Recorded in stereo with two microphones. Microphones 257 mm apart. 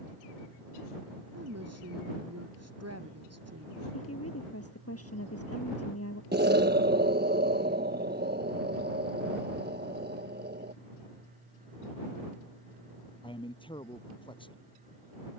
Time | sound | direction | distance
1.3 | a woman speaking | 75° right (ahead or behind) | ?
3.9 | a woman speaking | 65° left (ahead or behind) | ?
6.3 | an explosion | 40° right (ahead or behind) | ?
13.2 | a man speaking | 20° left (ahead or behind) | ?